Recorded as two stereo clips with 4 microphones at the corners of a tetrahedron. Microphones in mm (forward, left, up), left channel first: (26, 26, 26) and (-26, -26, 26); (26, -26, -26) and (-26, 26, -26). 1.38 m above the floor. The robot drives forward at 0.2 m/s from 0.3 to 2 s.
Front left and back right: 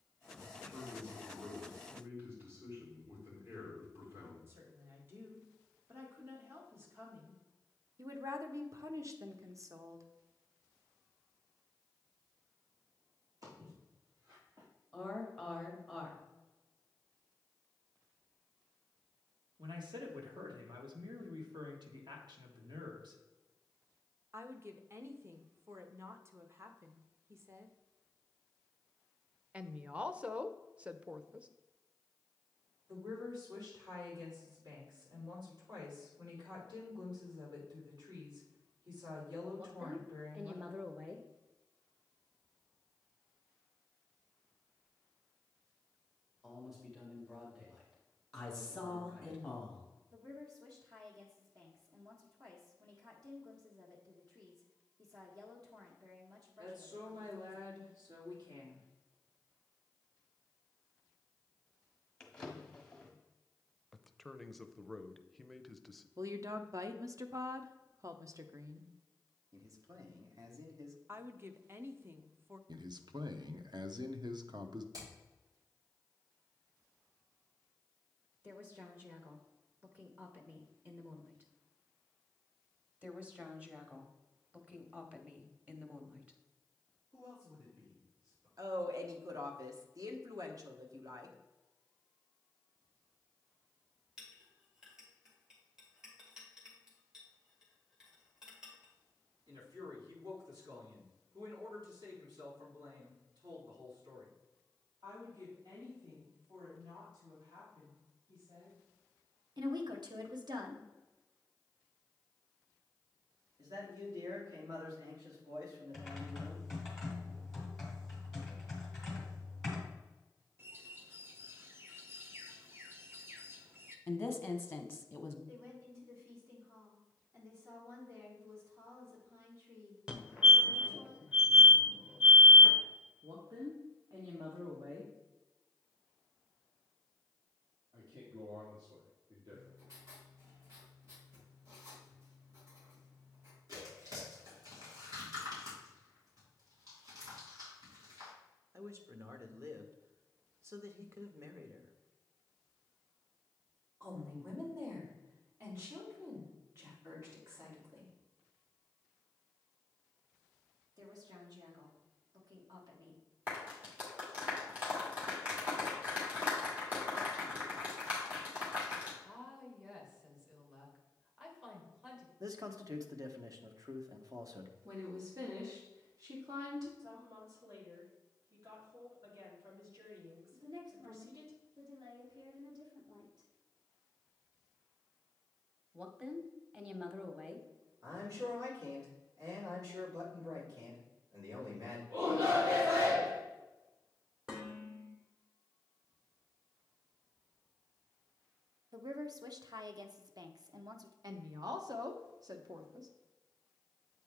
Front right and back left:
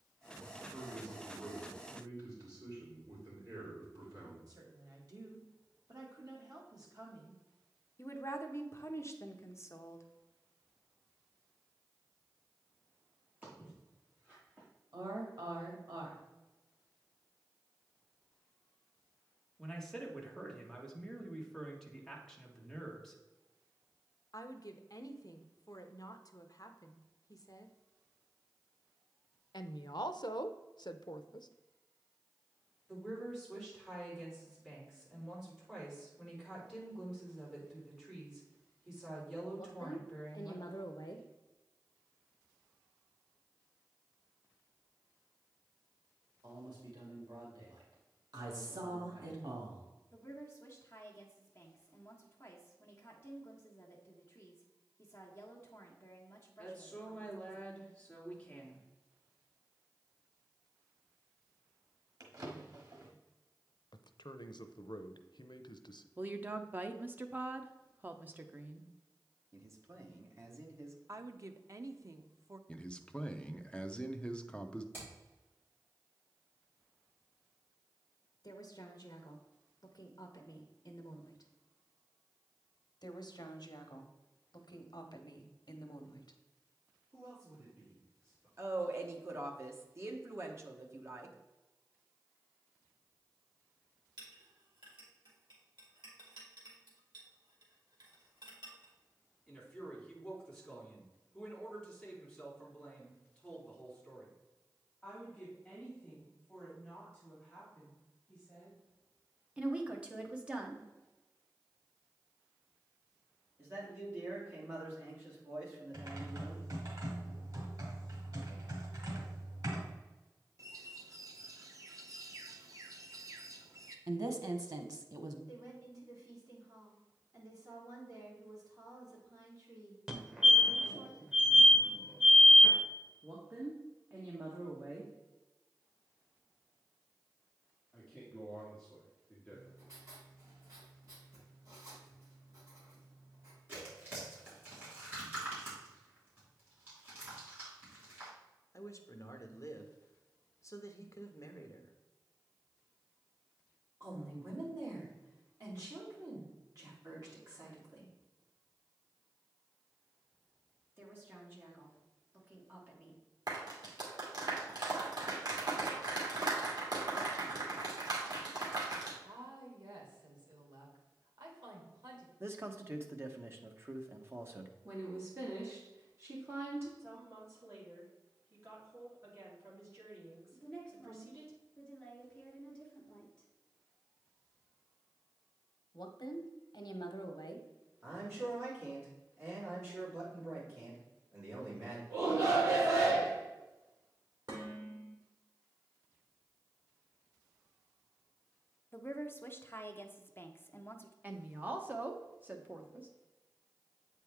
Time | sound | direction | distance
0.4 | a man speaking | 170° left | 3.5 m
4.5 | a woman speaking | 170° left | 2 m
8.0 | a woman speaking | 95° right | 0.8 m
13.4 | footsteps | 155° right | 3.5 m
14.9 | a woman speaking | 135° left | 2.5 m
19.6 | a man speaking | 130° right | 1.4 m
24.3 | a woman speaking | 80° right | 0.8 m
29.5 | a woman speaking | 60° right | 0.5 m
32.9 | a woman speaking | 145° right | 3.5 m
39.5 | a woman speaking | 65° right | 0.6 m
46.4 | a man speaking | 140° left | 2.5 m
48.3 | a man speaking | 125° left | 2 m
50.1 | a woman speaking | 115° right | 1.5 m
56.6 | a woman speaking | 125° right | 3 m
62.2 | a drawer | 120° left | 1.2 m
63.9 | a man speaking | 45° right | 0.5 m
66.2 | a woman speaking | 170° right | 0.5 m
69.5 | a man speaking | 175° right | 1.1 m
71.1 | a woman speaking | 175° left | 0.6 m
72.7 | a man speaking | 120° right | 0.6 m
74.9 | hammering | 165° right | 3.5 m
78.4 | a woman speaking | 70° right | 0.8 m
83.0 | a woman speaking | 60° right | 1.1 m
87.1 | a man speaking | 175° right | 3 m
88.6 | a woman speaking | 170° right | 1.0 m
94.2 | a clink | 145° left | 2.5 m
99.5 | a man speaking | 130° right | 3.5 m
105.0 | a woman speaking | 130° right | 3 m
109.6 | a woman speaking | 150° right | 1.0 m
113.6 | a man speaking | 165° right | 2.5 m
115.9 | typing on a keyboard | 130° left | 2 m
120.6 | a bird | 175° left | 0.7 m
124.1 | a woman speaking | 105° left | 0.9 m
125.5 | a woman speaking | 175° left | 3 m
130.1 | a fire alarm | straight behind | 1.1 m
133.2 | a woman speaking | 165° right | 1.2 m
137.9 | a man speaking | 130° right | 1.5 m
139.5 | writing | 175° left | 3 m
143.7 | tearing paper | 165° right | 3.5 m
148.7 | a man speaking | 85° right | 0.9 m
154.0 | a woman speaking | 175° left | 3.5 m
161.0 | a woman speaking | 165° right | 2 m
163.5 | a clap | 160° left | 2.5 m
169.2 | a woman speaking | 145° left | 2 m
172.4 | a man speaking | 170° right | 0.9 m
174.8 | a woman speaking | 170° right | 1.8 m
177.0 | a woman speaking | 175° right | 2.5 m
180.5 | a woman speaking | 125° right | 3.5 m
185.9 | a woman speaking | 55° right | 1.1 m
188.0 | a man speaking | 170° right | 3.5 m
192.1 | a shout | 170° right | 3.5 m
194.5 | dishes clattering | 150° left | 3 m
198.9 | a woman speaking | 105° right | 0.7 m
201.2 | a woman speaking | 160° right | 0.7 m